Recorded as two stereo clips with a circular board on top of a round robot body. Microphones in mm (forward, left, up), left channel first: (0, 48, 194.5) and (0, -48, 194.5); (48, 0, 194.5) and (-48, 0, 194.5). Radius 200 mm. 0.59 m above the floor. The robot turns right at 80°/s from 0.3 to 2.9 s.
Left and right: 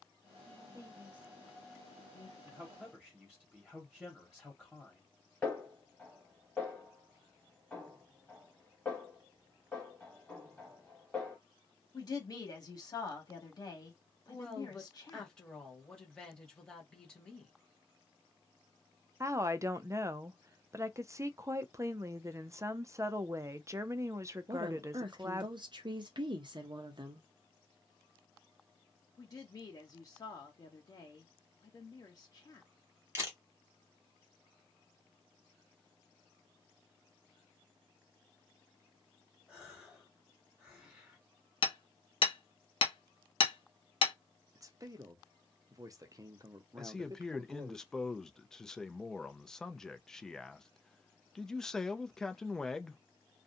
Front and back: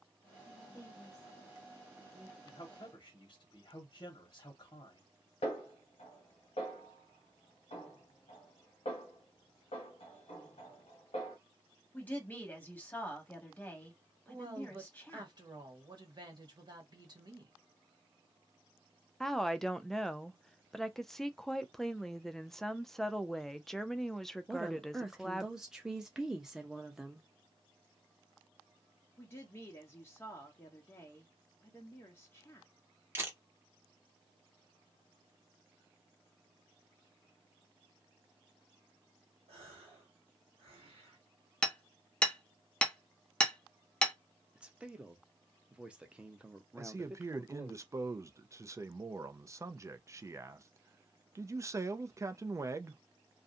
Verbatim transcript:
And how clever she used to be, how generous, how kind. We did meet, as you saw, the other day. Well, but after all, what advantage will that be to me? How, I don't know, but I could see quite plainly that in some subtle way Germany was regarded as a collab- What on earth can those trees be, said one of them. We did meet, as you saw, the other day, by the merest chance. It's fatal. The voice that came from around. As he appeared indisposed to say more on the subject, she asked, "Did you sail with Captain Wegg?"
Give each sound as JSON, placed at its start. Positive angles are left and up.
{"t": 0.5, "sound": "a woman speaking", "azimuth_deg": -80, "distance_m": 1.4}
{"t": 2.5, "sound": "a man speaking", "azimuth_deg": -30, "distance_m": 1.1}
{"t": 5.4, "sound": "a snare drum", "azimuth_deg": 15, "distance_m": 1.0}
{"t": 11.9, "sound": "a woman speaking", "azimuth_deg": 65, "distance_m": 1.4}
{"t": 14.3, "sound": "a woman speaking", "azimuth_deg": 170, "distance_m": 1.4}
{"t": 19.2, "sound": "a woman speaking", "azimuth_deg": -85, "distance_m": 0.6}
{"t": 24.5, "sound": "a woman speaking", "azimuth_deg": -100, "distance_m": 0.7}
{"t": 29.2, "sound": "a woman speaking", "azimuth_deg": 55, "distance_m": 0.9}
{"t": 33.1, "sound": "a camera shutter", "azimuth_deg": -130, "distance_m": 1.3}
{"t": 39.5, "sound": "a gasp", "azimuth_deg": -170, "distance_m": 1.1}
{"t": 41.6, "sound": "hammering", "azimuth_deg": 80, "distance_m": 0.6}
{"t": 44.5, "sound": "a man speaking", "azimuth_deg": -110, "distance_m": 0.8}
{"t": 46.8, "sound": "a man speaking", "azimuth_deg": 170, "distance_m": 0.6}